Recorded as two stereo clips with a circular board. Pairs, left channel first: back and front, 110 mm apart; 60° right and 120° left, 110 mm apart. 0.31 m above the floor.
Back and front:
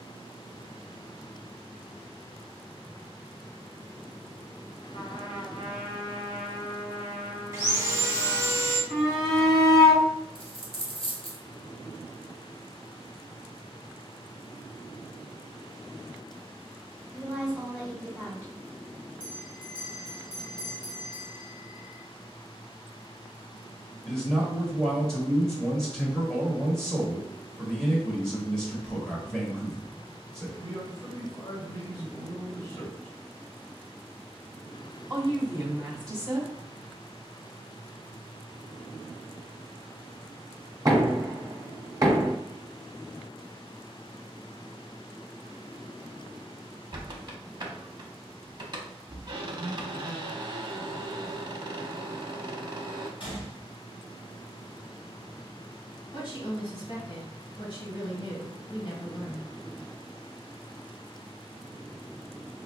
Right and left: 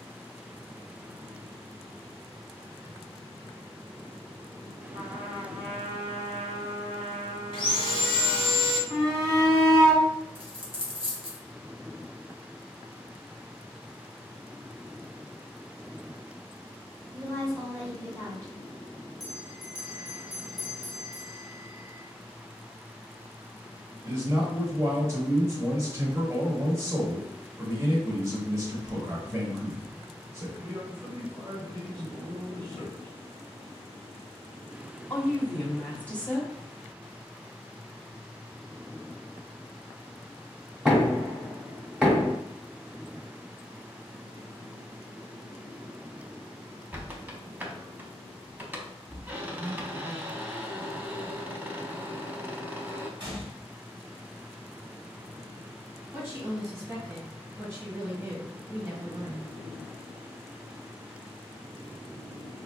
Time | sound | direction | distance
4.9 | a trumpet | 140° left | 0.8 m
7.5 | sawing | 60° right | 0.9 m
8.9 | a shout | 160° left | 1.8 m
10.3 | a dropped coin | 150° left | 1.0 m
17.1 | a woman speaking | 145° left | 1.6 m
19.2 | a bell | 30° left | 1.2 m
24.1 | a man speaking | 105° left | 0.9 m
30.6 | a man speaking | 140° left | 1.6 m
35.1 | a woman speaking | straight ahead | 1.0 m
40.9 | knocking | 40° left | 1.2 m
46.9 | a squeak | 45° left | 0.5 m
53.2 | a gunshot | 155° left | 1.2 m
56.1 | a woman speaking | 175° left | 1.4 m